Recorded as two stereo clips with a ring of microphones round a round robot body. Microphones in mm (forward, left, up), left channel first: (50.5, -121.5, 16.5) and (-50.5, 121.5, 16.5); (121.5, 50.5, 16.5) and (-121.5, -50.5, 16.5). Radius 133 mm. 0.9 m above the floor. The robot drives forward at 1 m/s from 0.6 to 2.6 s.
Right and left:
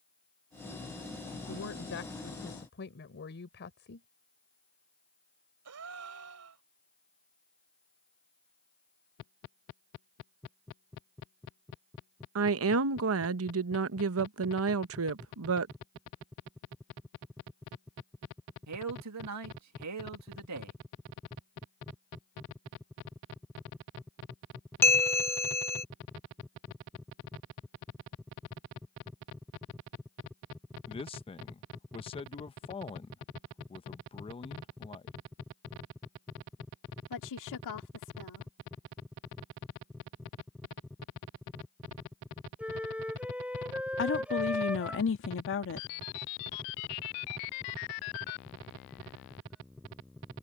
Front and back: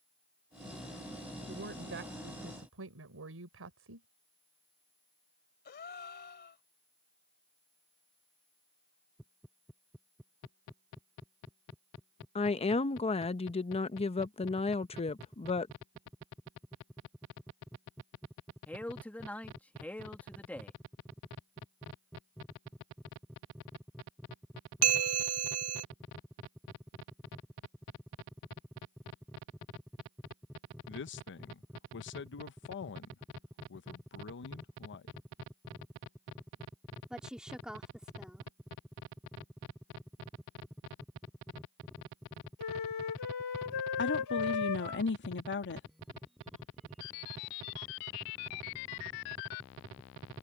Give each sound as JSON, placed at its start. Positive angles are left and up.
{"t": 1.5, "sound": "a woman speaking", "azimuth_deg": -105}
{"t": 5.7, "sound": "a gasp", "azimuth_deg": 80}
{"t": 12.3, "sound": "a woman speaking", "azimuth_deg": 90}
{"t": 18.7, "sound": "a man speaking", "azimuth_deg": 105}
{"t": 24.8, "sound": "a bell", "azimuth_deg": -150}
{"t": 30.9, "sound": "a man speaking", "azimuth_deg": -5}
{"t": 37.1, "sound": "a woman speaking", "azimuth_deg": -70}
{"t": 42.6, "sound": "a flute", "azimuth_deg": 25}
{"t": 44.0, "sound": "a woman speaking", "azimuth_deg": -25}